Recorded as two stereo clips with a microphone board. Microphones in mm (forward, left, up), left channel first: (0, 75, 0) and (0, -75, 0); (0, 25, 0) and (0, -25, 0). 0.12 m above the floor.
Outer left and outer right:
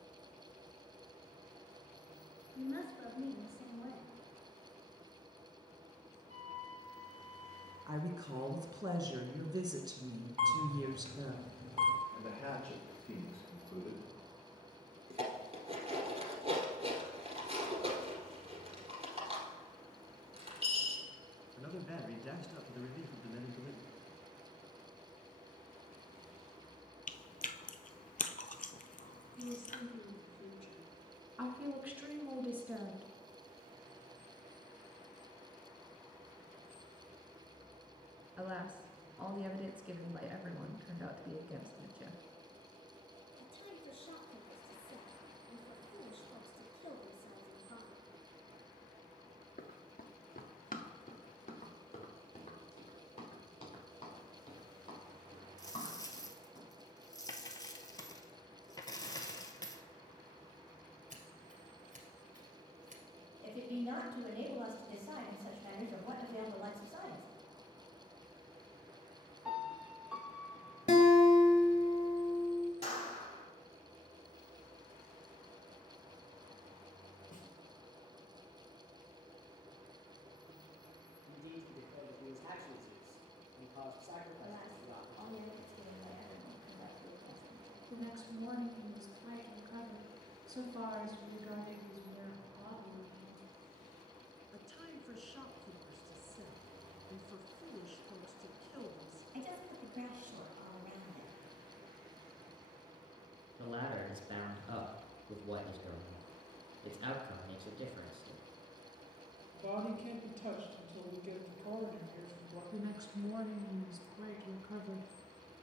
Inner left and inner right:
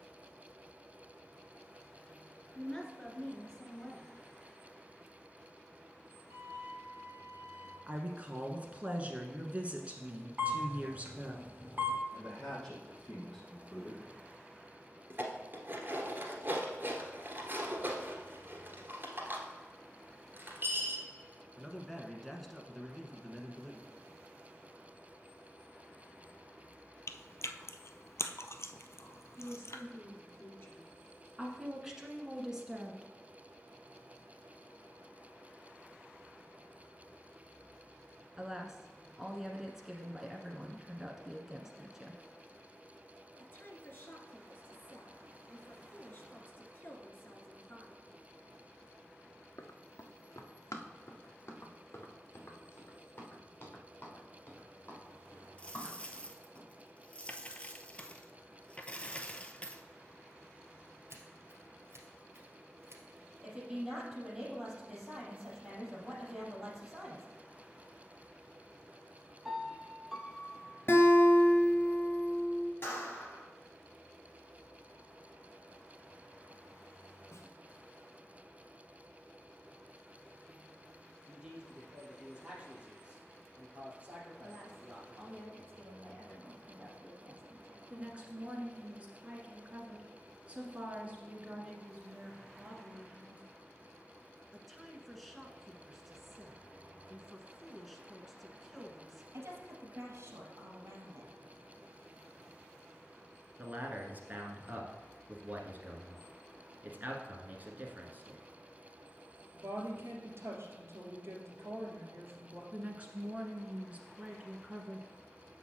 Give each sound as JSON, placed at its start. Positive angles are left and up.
{"t": 2.5, "sound": "a woman speaking", "side_deg": 20, "distance_m": 1.8}
{"t": 6.3, "sound": "a flute", "side_deg": -45, "distance_m": 3.0}
{"t": 7.9, "sound": "a woman speaking", "side_deg": -30, "distance_m": 1.2}
{"t": 10.4, "sound": "a camera shutter", "side_deg": -45, "distance_m": 1.3}
{"t": 12.1, "sound": "a man speaking", "side_deg": 10, "distance_m": 4.0}
{"t": 15.1, "sound": "dishes clattering", "side_deg": -45, "distance_m": 1.5}
{"t": 21.6, "sound": "a man speaking", "side_deg": 0, "distance_m": 1.2}
{"t": 27.1, "sound": "chewing", "side_deg": 70, "distance_m": 0.6}
{"t": 29.4, "sound": "a woman speaking", "side_deg": 40, "distance_m": 2.0}
{"t": 31.4, "sound": "a woman speaking", "side_deg": -10, "distance_m": 1.3}
{"t": 38.4, "sound": "a woman speaking", "side_deg": -10, "distance_m": 1.1}
{"t": 43.4, "sound": "a woman speaking", "side_deg": 40, "distance_m": 1.7}
{"t": 49.6, "sound": "running footsteps", "side_deg": 80, "distance_m": 1.0}
{"t": 55.6, "sound": "a dropped coin", "side_deg": 25, "distance_m": 0.6}
{"t": 61.1, "sound": "scissors", "side_deg": -60, "distance_m": 2.0}
{"t": 63.4, "sound": "a woman speaking", "side_deg": -10, "distance_m": 4.0}
{"t": 69.5, "sound": "a piano", "side_deg": -5, "distance_m": 0.8}
{"t": 70.9, "sound": "a guitar", "side_deg": 50, "distance_m": 0.9}
{"t": 72.8, "sound": "a clap", "side_deg": 45, "distance_m": 2.0}
{"t": 77.3, "sound": "a snare drum", "side_deg": 65, "distance_m": 1.6}
{"t": 81.3, "sound": "a man speaking", "side_deg": -20, "distance_m": 3.0}
{"t": 84.4, "sound": "a woman speaking", "side_deg": 25, "distance_m": 3.0}
{"t": 87.9, "sound": "a woman speaking", "side_deg": -25, "distance_m": 1.6}
{"t": 94.5, "sound": "a woman speaking", "side_deg": 0, "distance_m": 1.2}
{"t": 99.3, "sound": "a woman speaking", "side_deg": -65, "distance_m": 2.5}
{"t": 103.6, "sound": "a man speaking", "side_deg": -35, "distance_m": 1.4}
{"t": 109.5, "sound": "a woman speaking", "side_deg": -55, "distance_m": 2.5}
{"t": 112.7, "sound": "a woman speaking", "side_deg": -30, "distance_m": 1.3}